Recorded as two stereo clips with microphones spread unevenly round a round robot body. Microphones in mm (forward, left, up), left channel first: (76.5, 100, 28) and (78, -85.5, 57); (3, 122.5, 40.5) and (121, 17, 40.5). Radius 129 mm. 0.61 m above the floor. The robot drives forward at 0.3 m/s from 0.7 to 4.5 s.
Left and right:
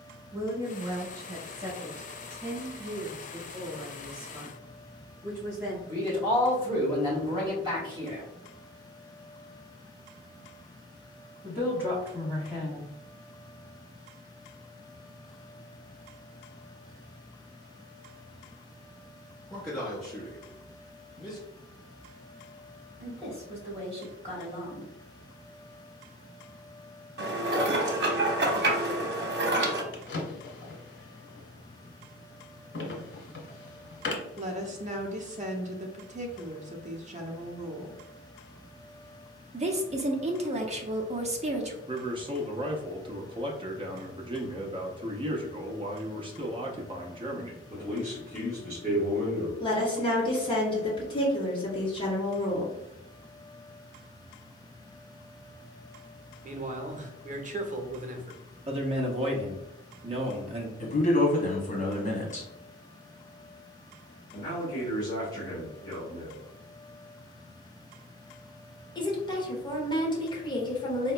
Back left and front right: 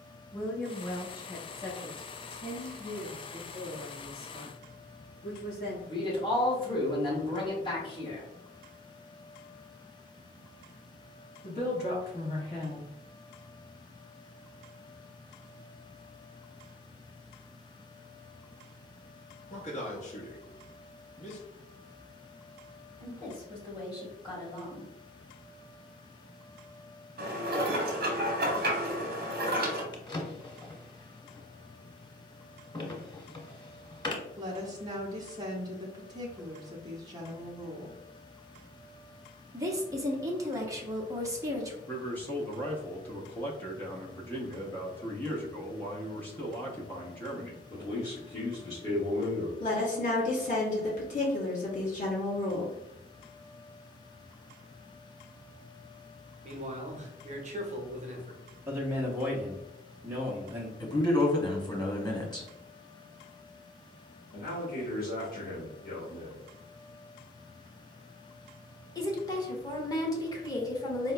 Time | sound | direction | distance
0.3 | a woman speaking | 160° right | 0.6 m
5.9 | a man speaking | 160° right | 1.7 m
11.4 | a woman speaking | 175° right | 1.3 m
19.5 | a man speaking | 175° left | 1.0 m
23.0 | a woman speaking | 155° right | 1.9 m
27.2 | dishes clattering | 65° right | 0.8 m
29.9 | a drawer | 75° left | 1.1 m
34.4 | a woman speaking | 75° right | 0.8 m
39.5 | a woman speaking | 80° right | 0.7 m
41.9 | a man speaking | 150° right | 0.6 m
47.7 | a man speaking | 150° right | 1.5 m
49.6 | a woman speaking | 140° left | 1.6 m
56.4 | a man speaking | 50° right | 0.8 m
58.7 | a man speaking | 95° right | 0.7 m
60.8 | a man speaking | 80° left | 1.4 m
64.3 | a man speaking | 150° left | 1.2 m
69.0 | a woman speaking | 95° left | 1.1 m